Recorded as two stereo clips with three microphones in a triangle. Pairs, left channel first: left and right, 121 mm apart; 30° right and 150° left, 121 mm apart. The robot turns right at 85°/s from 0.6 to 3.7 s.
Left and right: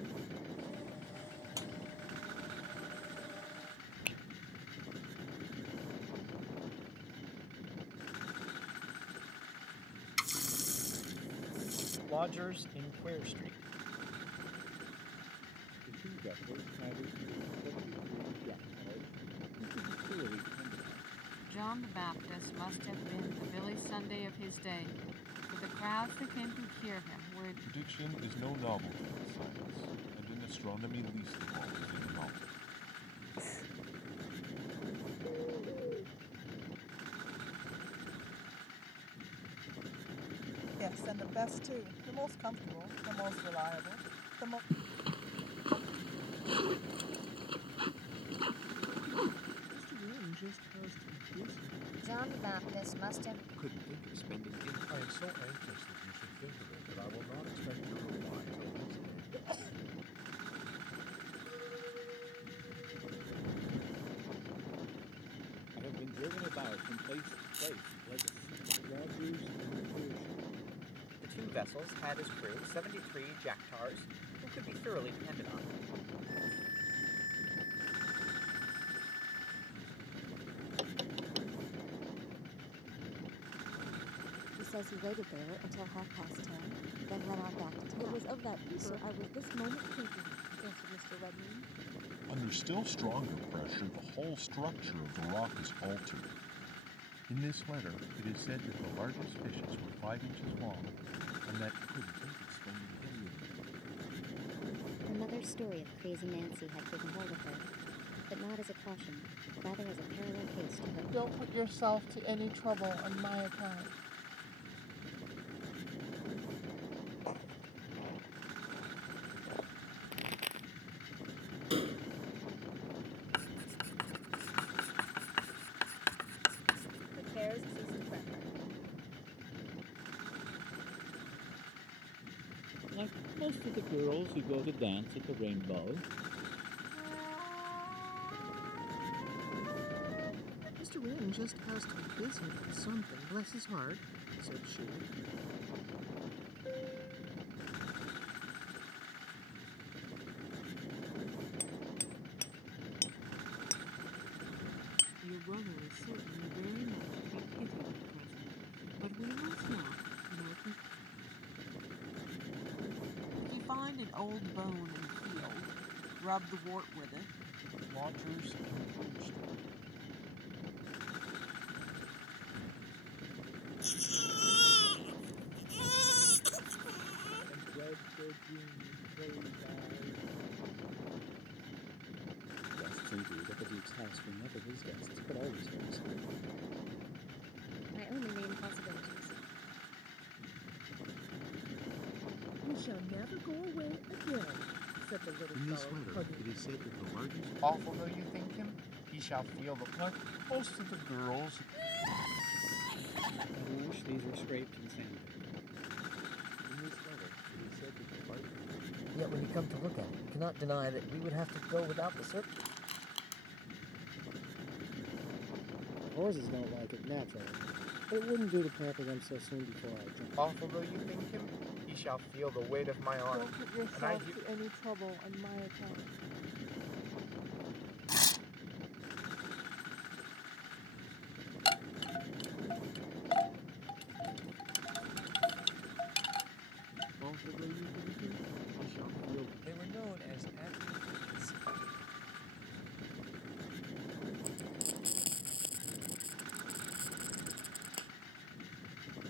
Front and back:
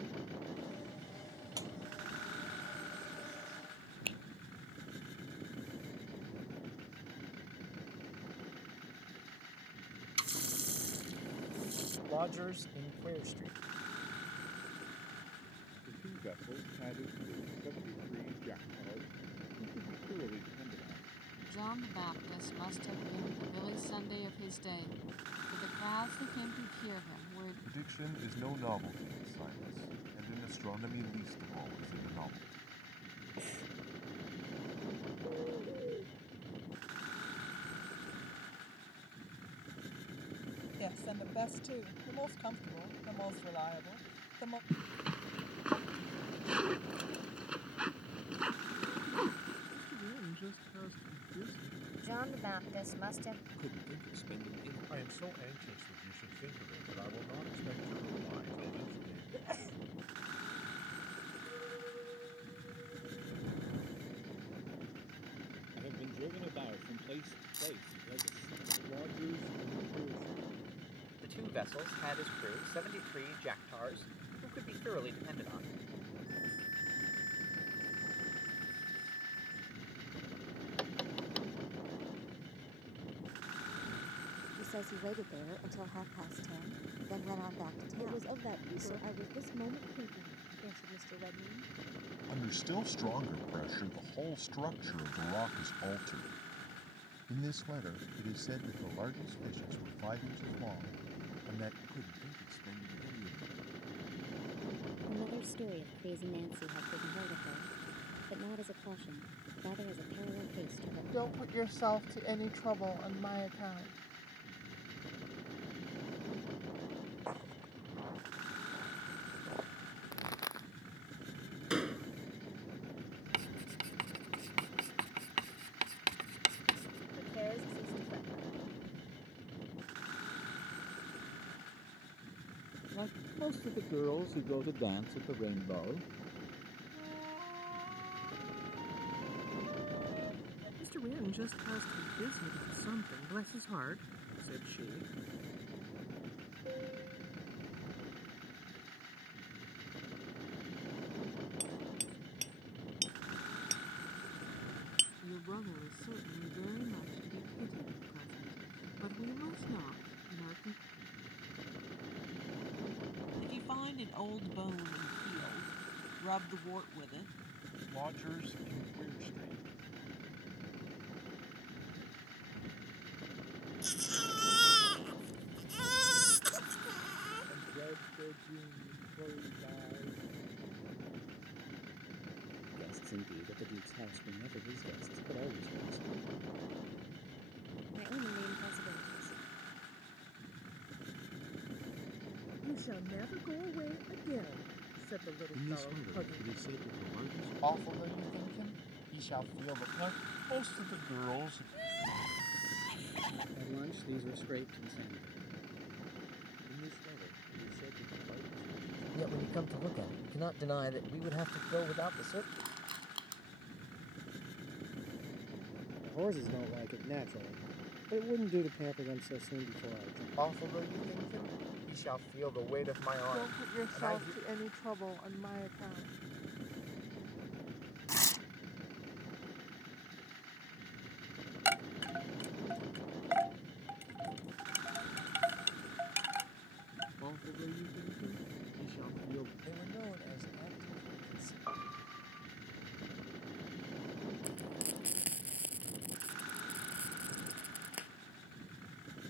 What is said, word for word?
Lodgers in Quare Street. The two vessels added to the seventy-three Jack Hall, which is clearly depended on. John the Baptist must have been the Billy Sunday of his day, for the crowds that came to hear him were... Prediction is no novelty in science, and in astronomy least of all is it a novelty. Yes, and the best too. The most comfortable, the most reliable, the most... Mister William just housed this. John the Baptist must have... Couldn't think of spending it. I am so anxious that you should think of it, that I will not expect your reply until Wednesday. I have been driven about from place to place, like Rogers and Pierce. The two vessels had as crew seventy-three jacktars who could be thoroughly depended on. He says he waited there until half past ten, then went on back to town. It was of that paper I was this moment thinking, answered Mister Redmond. Under still stronger pressure, the whole structure of the rock is altered. In this letter, it is said that the largest fishes were five inches long, and that you couldn't think of spending any of them. Another story of Crazy Nancy had taken hold of her, but not as a caution, rather as a parallel case to her. Don't put yourself to any trouble on my account. Like most of the girls who go to dance at the Rainbow. Mister Wren just has to be busy about something, bless his heart, said she. Your brother is certainly very much to be pitied at present, but we must not, no Find an old bone in the field, rub the wart with it. Lodgers in Quare Street. And bread for June, closed eyes. Guests indeed at the Duke's house were never his guests, but always hers. My only main possibilities. We shall never go away again, said the little In this letter, it is said that the largest... Awful though you think him, he shall feel the... Like most of the girls... At lunch, these were scraped and sanded. In this letter, it is said that the largest... Yet when you come to look at it, you cannot deny that we would have to go without the search. The horses don't like it, naturally. But it wouldn't do to pamper them so soon before our drink. Awful though you think him, he shall feel the weight of my arm. Don't put yourself to any trouble on my account. Awful though you think him, he shall feel... They were known as anti-frequency.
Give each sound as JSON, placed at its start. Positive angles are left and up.
{"t": 1.6, "sound": "a squeak", "azimuth_deg": -150}
{"t": 4.0, "sound": "a finger snap", "azimuth_deg": -170}
{"t": 10.2, "sound": "a running tap", "azimuth_deg": 180}
{"t": 12.1, "sound": "a man speaking", "azimuth_deg": -165}
{"t": 15.9, "sound": "a man speaking", "azimuth_deg": -110}
{"t": 21.5, "sound": "a woman speaking", "azimuth_deg": 15}
{"t": 27.6, "sound": "a man speaking", "azimuth_deg": 95}
{"t": 33.4, "sound": "breathing", "azimuth_deg": 160}
{"t": 35.2, "sound": "a bird", "azimuth_deg": 115}
{"t": 40.8, "sound": "a woman speaking", "azimuth_deg": -35}
{"t": 44.7, "sound": "a zipper", "azimuth_deg": -130}
{"t": 49.7, "sound": "a man speaking", "azimuth_deg": -105}
{"t": 52.0, "sound": "a woman speaking", "azimuth_deg": -145}
{"t": 53.5, "sound": "a man speaking", "azimuth_deg": -10}
{"t": 54.9, "sound": "a man speaking", "azimuth_deg": 95}
{"t": 59.3, "sound": "a sneeze", "azimuth_deg": -140}
{"t": 61.5, "sound": "a clink", "azimuth_deg": -135}
{"t": 65.8, "sound": "a man speaking", "azimuth_deg": 160}
{"t": 67.5, "sound": "a camera shutter", "azimuth_deg": -80}
{"t": 68.9, "sound": "a man speaking", "azimuth_deg": 85}
{"t": 71.2, "sound": "a man speaking", "azimuth_deg": -145}
{"t": 76.3, "sound": "a violin", "azimuth_deg": 100}
{"t": 80.8, "sound": "tapping", "azimuth_deg": -110}
{"t": 84.6, "sound": "a woman speaking", "azimuth_deg": -150}
{"t": 88.0, "sound": "a woman speaking", "azimuth_deg": 135}
{"t": 92.3, "sound": "a man speaking", "azimuth_deg": -70}
{"t": 97.3, "sound": "a man speaking", "azimuth_deg": -165}
{"t": 101.8, "sound": "a man speaking", "azimuth_deg": 25}
{"t": 105.1, "sound": "a woman speaking", "azimuth_deg": -175}
{"t": 111.1, "sound": "a woman speaking", "azimuth_deg": -70}
{"t": 117.3, "sound": "footsteps", "azimuth_deg": 80}
{"t": 120.1, "sound": "a pop", "azimuth_deg": -90}
{"t": 121.7, "sound": "a door slam", "azimuth_deg": -125}
{"t": 123.3, "sound": "writing", "azimuth_deg": 155}
{"t": 127.2, "sound": "a woman speaking", "azimuth_deg": -10}
{"t": 132.9, "sound": "a man speaking", "azimuth_deg": -90}
{"t": 136.9, "sound": "a flute", "azimuth_deg": 150}
{"t": 140.8, "sound": "a man speaking", "azimuth_deg": -135}
{"t": 146.7, "sound": "a piano", "azimuth_deg": 165}
{"t": 151.6, "sound": "hammering", "azimuth_deg": 160}
{"t": 155.2, "sound": "a woman speaking", "azimuth_deg": -75}
{"t": 163.4, "sound": "a woman speaking", "azimuth_deg": -40}
{"t": 167.9, "sound": "a man speaking", "azimuth_deg": -110}
{"t": 173.8, "sound": "a baby crying", "azimuth_deg": 60}
{"t": 177.5, "sound": "a woman speaking", "azimuth_deg": 85}
{"t": 182.7, "sound": "a man speaking", "azimuth_deg": 135}
{"t": 187.9, "sound": "a woman speaking", "azimuth_deg": 170}
{"t": 192.6, "sound": "a woman speaking", "azimuth_deg": 35}
{"t": 195.5, "sound": "a man speaking", "azimuth_deg": 175}
{"t": 197.6, "sound": "a man speaking", "azimuth_deg": -5}
{"t": 200.0, "sound": "a man speaking", "azimuth_deg": 125}
{"t": 201.7, "sound": "crying", "azimuth_deg": -50}
{"t": 203.6, "sound": "a man speaking", "azimuth_deg": 100}
{"t": 206.7, "sound": "a man speaking", "azimuth_deg": 145}
{"t": 209.2, "sound": "a man speaking", "azimuth_deg": -50}
{"t": 212.5, "sound": "crushing", "azimuth_deg": 110}
{"t": 216.1, "sound": "a man speaking", "azimuth_deg": -145}
{"t": 220.4, "sound": "a man speaking", "azimuth_deg": -30}
{"t": 223.3, "sound": "a woman speaking", "azimuth_deg": -120}
{"t": 228.1, "sound": "tearing paper", "azimuth_deg": 30}
{"t": 231.7, "sound": "a chime", "azimuth_deg": 85}
{"t": 237.2, "sound": "a man speaking", "azimuth_deg": -60}
{"t": 239.6, "sound": "a man speaking", "azimuth_deg": -5}
{"t": 241.7, "sound": "a piano", "azimuth_deg": -130}
{"t": 244.4, "sound": "frying", "azimuth_deg": -135}